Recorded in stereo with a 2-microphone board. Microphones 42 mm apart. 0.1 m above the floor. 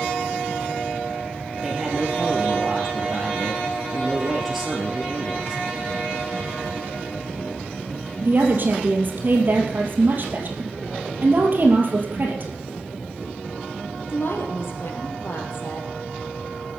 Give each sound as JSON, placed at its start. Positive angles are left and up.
{"t": 1.6, "sound": "a man speaking", "side_deg": -10, "distance_m": 2.0}
{"t": 8.2, "sound": "a woman speaking", "side_deg": -50, "distance_m": 2.5}
{"t": 14.1, "sound": "a woman speaking", "side_deg": 65, "distance_m": 3.0}